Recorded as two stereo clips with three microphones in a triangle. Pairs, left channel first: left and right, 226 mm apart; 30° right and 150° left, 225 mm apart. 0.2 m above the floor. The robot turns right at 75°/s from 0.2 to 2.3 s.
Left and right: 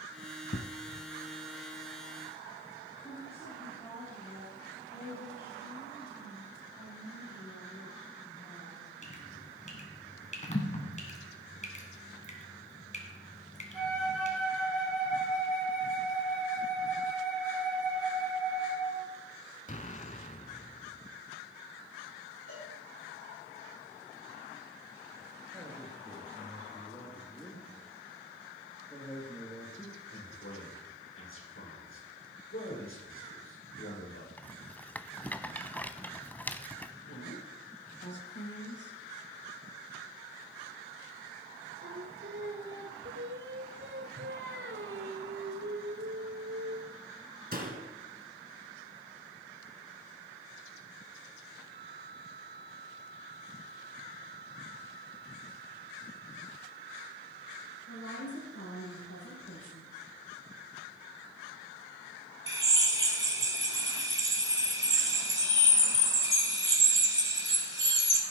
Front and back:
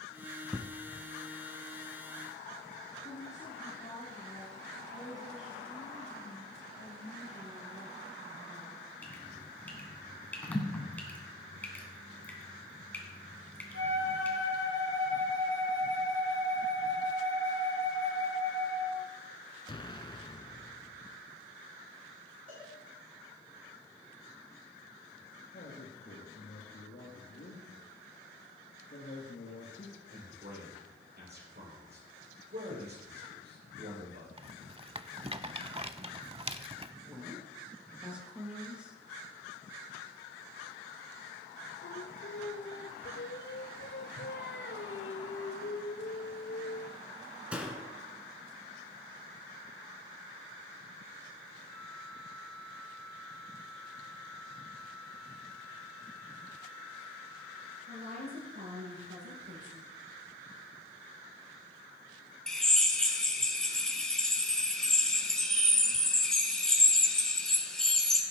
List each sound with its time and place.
0.5 s an explosion: 65° left, 0.9 m; by 1.0 s 105° left, 0.9 m
3.0 s a woman speaking: 30° left, 4.5 m
9.0 s dripping: 50° left, 2 m
13.7 s a flute: 175° right, 5 m
19.7 s an explosion: 35° left, 0.6 m
22.5 s a cowbell: 95° left, 7.5 m
25.5 s a man speaking: 10° left, 3.5 m
30.1 s a man speaking: 110° left, 5.5 m
34.4 s a rattle: 160° left, 0.6 m
37.0 s a woman speaking: 65° left, 3 m
41.8 s singing: 60° right, 0.8 m
47.5 s a door slam: 125° right, 2 m
51.7 s a flute: 60° left, 3.5 m
57.9 s a woman speaking: 110° left, 8 m
62.5 s a drill: 115° right, 2 m